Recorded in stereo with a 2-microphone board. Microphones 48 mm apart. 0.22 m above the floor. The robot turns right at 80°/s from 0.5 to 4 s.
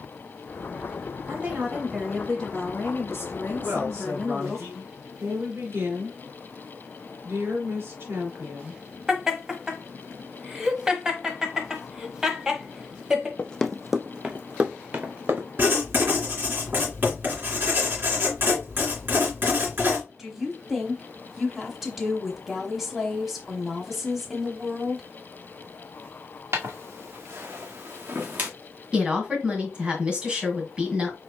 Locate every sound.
1.3 s a woman speaking: 60° right, 1.5 m; by 4.6 s 160° left, 1.5 m
3.6 s a man speaking: 110° right, 3 m; by 4.9 s 80° right, 3 m
5.2 s a woman speaking: 65° right (ahead or behind), 3 m
9.1 s laughter: 10° right (ahead or behind), 1.0 m
13.4 s running footsteps: 20° left (ahead or behind), 0.6 m; by 15.5 s 50° right (ahead or behind), 1.4 m
15.6 s writing: 45° right (ahead or behind), 3 m
20.2 s a woman speaking: 5° right (ahead or behind), 1.1 m
26.5 s footsteps: 85° right, 1.9 m; by 28.5 s 45° right (ahead or behind), 0.8 m
28.9 s a woman speaking: 20° right (ahead or behind), 1.9 m